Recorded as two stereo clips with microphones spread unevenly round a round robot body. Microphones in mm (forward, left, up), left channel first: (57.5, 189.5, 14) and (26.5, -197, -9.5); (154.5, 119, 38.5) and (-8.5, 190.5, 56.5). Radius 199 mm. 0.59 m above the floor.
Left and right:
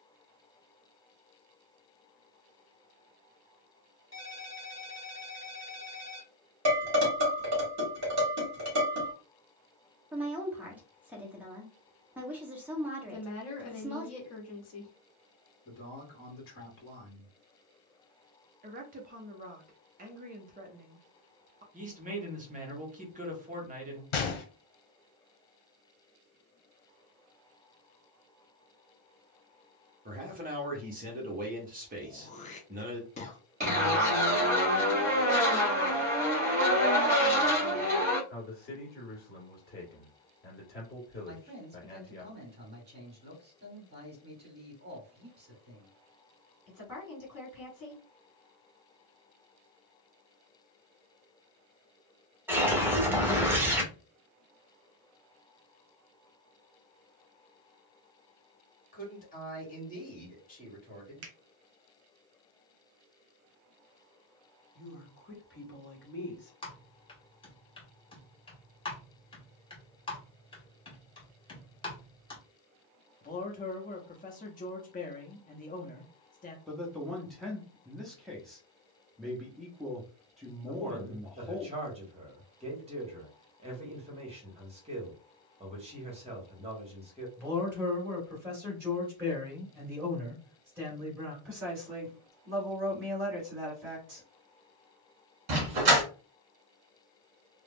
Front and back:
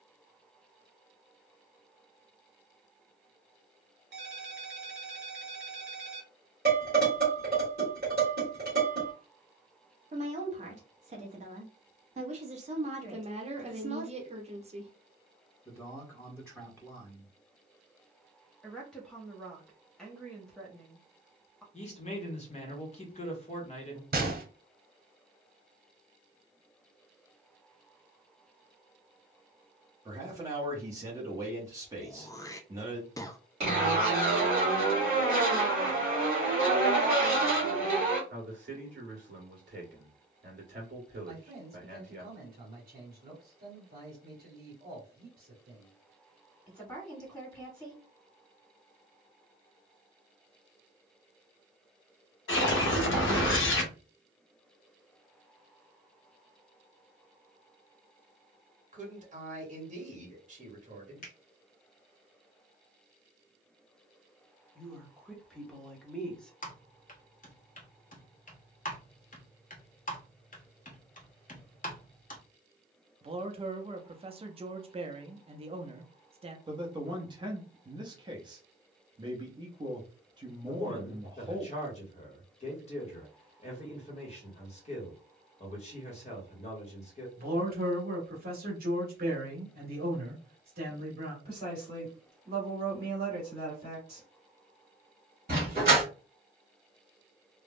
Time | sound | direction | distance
4.1 | a ringtone | 160° left | 1.6 m
6.7 | dishes clattering | 150° right | 1.2 m
10.1 | a woman speaking | 175° right | 0.6 m
13.1 | a woman speaking | 115° left | 0.9 m
15.7 | a man speaking | 40° left | 1.2 m
18.6 | a woman speaking | 90° right | 0.6 m
21.7 | a man speaking | 35° right | 0.9 m
24.1 | a gunshot | 120° left | 0.9 m
30.1 | a man speaking | 135° right | 0.7 m
32.0 | throat clearing | 20° left | 0.5 m
33.6 | a zipper | 155° right | 1.4 m
38.3 | a man speaking | 155° left | 1.8 m
41.2 | a man speaking | 155° right | 1.7 m
46.7 | a woman speaking | 40° left | 1.9 m
52.5 | a whoosh | 10° right | 0.9 m
58.9 | a man speaking | 145° left | 1.4 m
61.2 | a finger snap | 50° right | 0.9 m
64.8 | a woman speaking | 45° left | 1.1 m
66.6 | typing on a keyboard | 5° left | 1.2 m
73.2 | a man speaking | 135° left | 0.6 m
76.7 | a man speaking | 175° right | 0.7 m
80.7 | a man speaking | 30° right | 1.1 m
87.4 | a man speaking | 175° right | 1.7 m
91.5 | a woman speaking | 145° right | 1.9 m
95.5 | a dog barking | 135° right | 1.2 m